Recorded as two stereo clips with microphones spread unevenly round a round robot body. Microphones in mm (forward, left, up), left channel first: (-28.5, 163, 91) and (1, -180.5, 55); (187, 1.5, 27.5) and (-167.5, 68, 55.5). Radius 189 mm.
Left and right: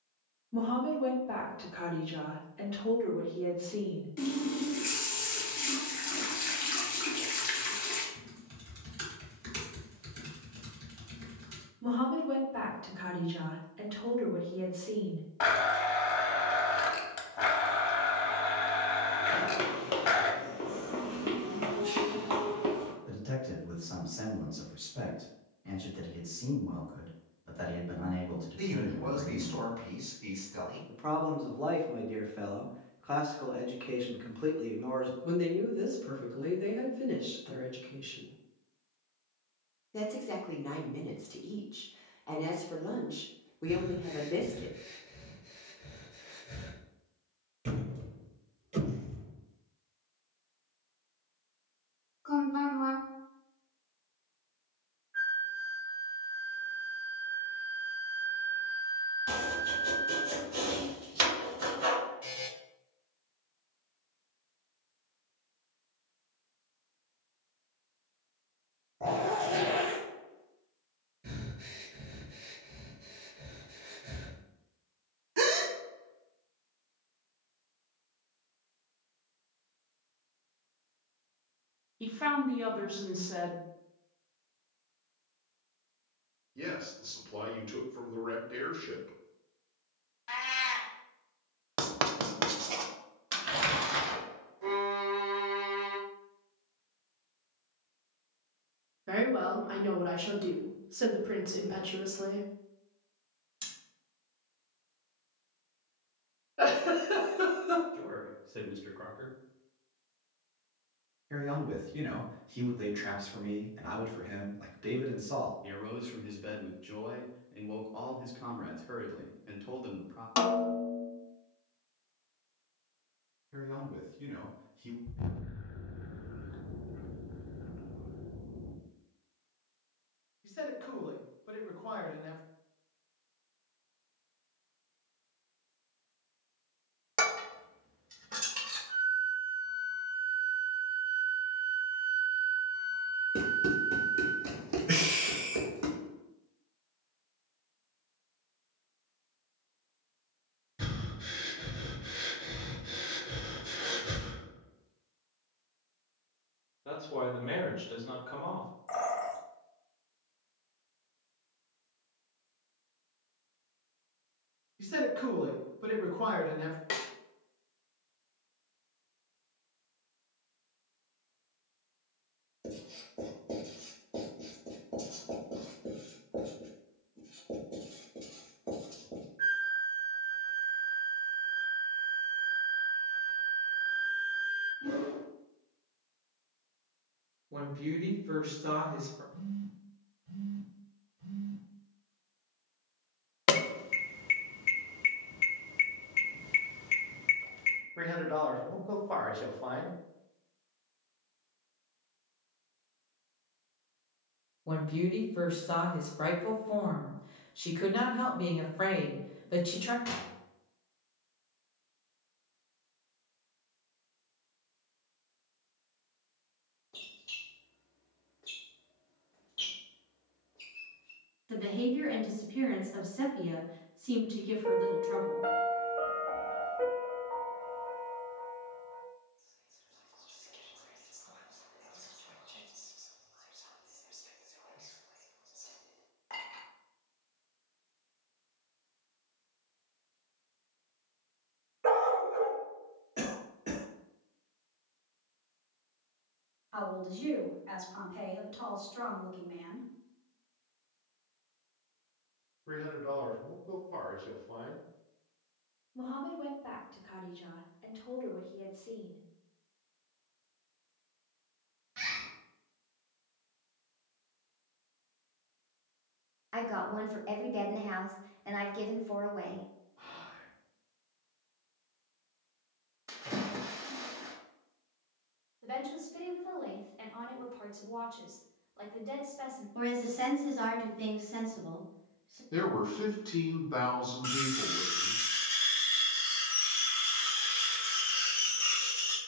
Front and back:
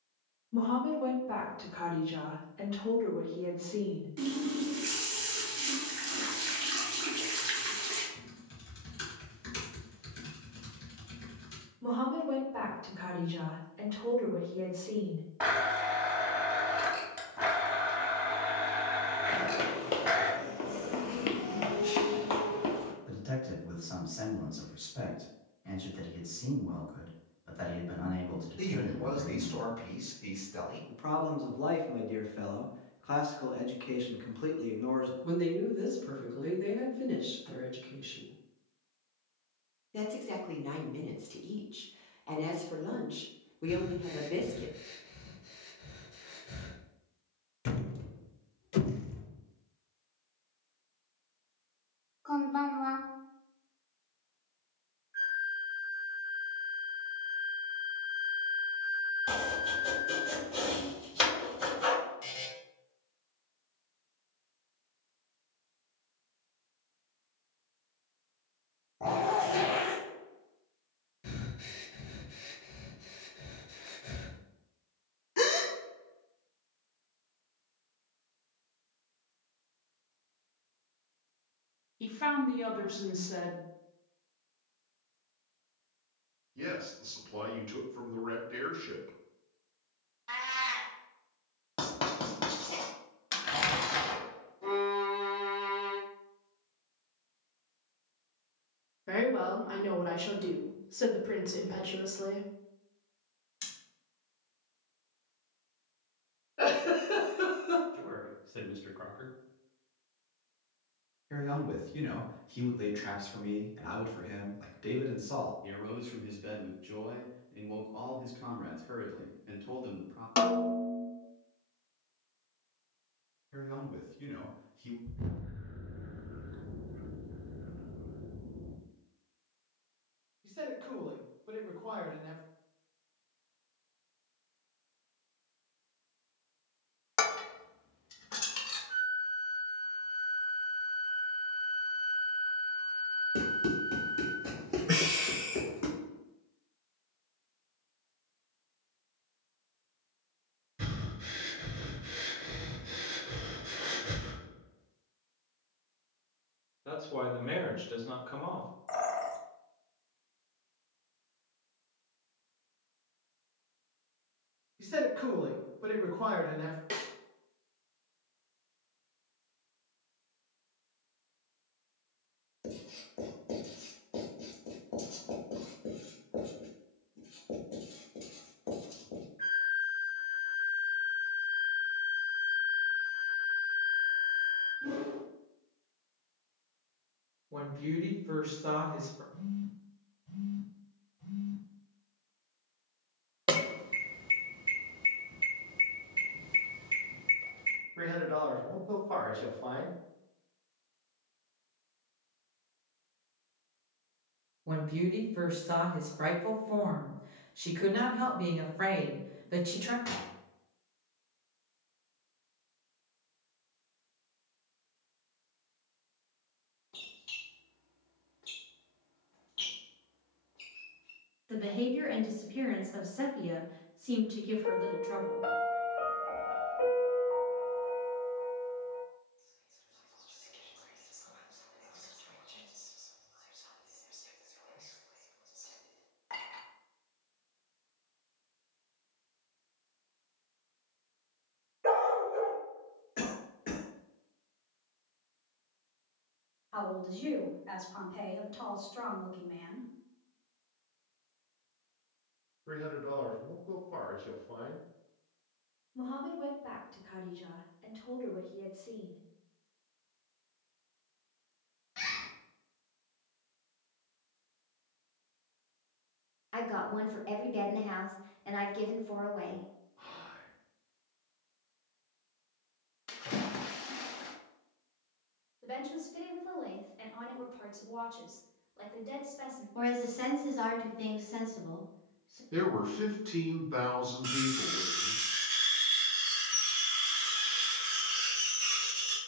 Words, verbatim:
Muhammad went back to Khadijah and told her what he had seen. Muhammad went back to Khadijah and told her what he had seen. The detective, with some semblance of respect, answered that he had seen Wellgood, but that he had been unable to determine whether was the storm piece he studied. The problems of life, my dear fellow, classical education completely ignores. When they knew this perfectly, they had finished their education. That's exactly nine minutes to each. And as for lunch, we only have a biscuit. Konbanwa. He found the others and said, "Yes, the supply you took from the wrecked airship." "Very well, I know what I shall do," said the prince impetuously. "Sure," said Mister Crocker. "Carry on with, you know, he would lay traps for me, and I would for him, like David and Saul." He arose from his bed with joy and woke all his comrades hurriedly and told them the proper. "Carry on with, you know, he." He said it coolly, but it required an effort. That's why the marriage does not come off. He said it coolly, but it required an effort. When Beauty first saw his friend. three hundred dollars won't go far, as you'll find. When Beauty first saw his frightful form, she could not help being afraid, but she tried. The behavior and disappearance of Sepia seemed to give her little trouble. "How old is you?" asked Pompey of a tall, strong-looking man. three hundred dollars won't go far, as you'll find. Muhammad went back to Khadijah and told her what he had seen. "I've got one for every bed in the house, and I've given four away." The bench was fitted with a lathe, and on it were parts of watches, like the dead specimen. Or as the senses are to things sensible. So there were fifteen thousand people waiting.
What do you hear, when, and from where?
0.5 s a woman speaking: 15° right, 1.6 m
4.2 s a running tap: 155° left, 0.8 m
8.2 s typing on a keyboard: 70° right, 1.2 m
11.8 s a woman speaking: 105° right, 1.3 m
15.4 s a blender: 85° left, 0.7 m
19.3 s footsteps: 70° left, 1.1 m; by 22.9 s 50° right, 1.1 m
23.1 s a man speaking: 50° right, 1.8 m
28.6 s a man speaking: 90° right, 2.0 m
30.9 s a man speaking: 10° right, 0.9 m
35.2 s a woman speaking: 140° right, 1.7 m
39.9 s a woman speaking: 15° left, 0.8 m
43.7 s breathing: 15° left, 1.0 m
47.6 s a thud: 20° right, 0.6 m
52.2 s a woman speaking: 75° left, 0.9 m
55.1 s a flute: 75° right, 0.9 m
59.3 s chopping: 95° right, 1.7 m
62.2 s a buzzer: straight ahead, 1.0 m
69.0 s a zipper: 65° right, 1.1 m
71.2 s breathing: 20° right, 0.7 m
75.4 s a gasp: 55° right, 0.5 m
82.0 s a woman speaking: 15° right, 0.8 m
86.5 s a man speaking: 135° right, 1.2 m
90.3 s a cat meowing: 90° left, 0.8 m
91.8 s writing: 90° right, 0.5 m
93.3 s crumpling: 50° right, 0.9 m
94.6 s a violin: 85° right, 0.9 m
99.1 s a woman speaking: 55° right, 1.1 m
103.6 s scissors: 25° right, 1.1 m
106.6 s a giggle: 45° right, 1.6 m
107.9 s a man speaking: 15° right, 1.6 m
111.3 s a man speaking: 50° right, 1.2 m
115.6 s a man speaking: 165° right, 0.9 m
120.4 s a snare drum: 55° left, 0.7 m
123.5 s a man speaking: 5° right, 1.8 m
125.1 s an explosion: 110° left, 0.6 m
130.4 s a man speaking: 100° left, 0.8 m
137.2 s dishes clattering: 25° right, 0.9 m
138.9 s a flute: 30° right, 1.3 m
143.3 s running footsteps: 160° right, 1.3 m; by 145.9 s 60° right, 1.0 m
144.9 s breathing: 110° right, 1.0 m
150.8 s breathing: 150° right, 1.6 m
156.8 s a man speaking: 25° left, 1.1 m
158.9 s a bird: 40° left, 0.8 m
164.8 s a man speaking: 105° right, 1.9 m
166.9 s a snare drum: 100° left, 0.6 m
172.6 s writing: 10° right, 1.0 m
179.4 s a flute: 85° right, 1.6 m
184.8 s a whoosh: 65° right, 1.6 m
187.5 s a woman speaking: 125° right, 1.0 m
189.3 s a phone buzzing: 85° right, 1.5 m
193.5 s an alarm: 90° left, 0.6 m
198.0 s a man speaking: 165° right, 1.0 m
204.7 s a woman speaking: 160° left, 0.8 m
210.1 s knocking: 60° left, 0.9 m
216.9 s a squeak: 10° left, 1.1 m
221.5 s a woman speaking: 100° right, 1.7 m
224.6 s a piano: 10° right, 1.5 m
229.4 s whispering: 50° right, 1.4 m
236.3 s a clink: 30° left, 1.1 m
241.8 s a dog barking: 125° right, 0.8 m
243.2 s a cough: 45° right, 0.9 m
246.7 s a woman speaking: 85° right, 2.0 m
252.7 s a man speaking: 30° left, 1.5 m
255.9 s a woman speaking: 20° left, 1.1 m
262.0 s a bird: 35° right, 0.8 m
266.5 s a woman speaking: 40° right, 0.9 m
270.0 s whispering: 105° right, 1.9 m
273.1 s a splash: 15° right, 0.5 m
275.6 s a woman speaking: 90° right, 1.6 m
279.8 s a woman speaking: 55° right, 1.1 m
282.5 s a man speaking: 175° left, 1.1 m
284.2 s cutlery clinking: straight behind, 0.9 m